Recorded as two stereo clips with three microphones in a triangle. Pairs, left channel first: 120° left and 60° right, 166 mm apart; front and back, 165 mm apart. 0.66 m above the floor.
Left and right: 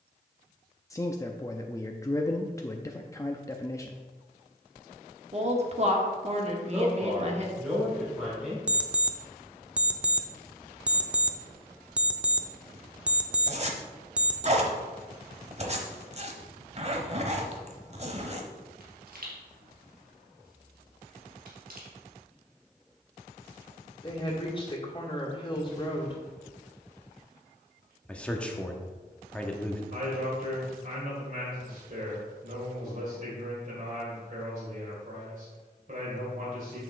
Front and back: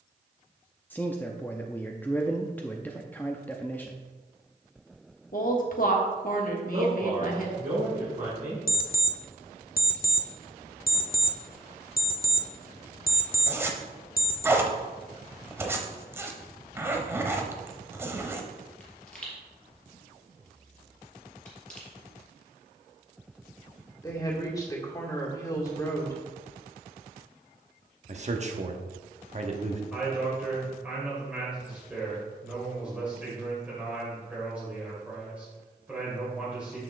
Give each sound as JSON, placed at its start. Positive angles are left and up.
{"t": 0.9, "sound": "a man speaking", "azimuth_deg": 65, "distance_m": 0.5}
{"t": 5.3, "sound": "a woman speaking", "azimuth_deg": -20, "distance_m": 1.2}
{"t": 6.7, "sound": "a man speaking", "azimuth_deg": -145, "distance_m": 2.0}
{"t": 8.7, "sound": "an alarm clock", "azimuth_deg": 25, "distance_m": 0.5}
{"t": 13.5, "sound": "a zipper", "azimuth_deg": -105, "distance_m": 0.8}
{"t": 18.8, "sound": "a pop", "azimuth_deg": -85, "distance_m": 2.5}
{"t": 24.0, "sound": "a woman speaking", "azimuth_deg": 65, "distance_m": 1.9}
{"t": 28.1, "sound": "a man speaking", "azimuth_deg": -160, "distance_m": 1.0}
{"t": 29.9, "sound": "a man speaking", "azimuth_deg": -95, "distance_m": 2.5}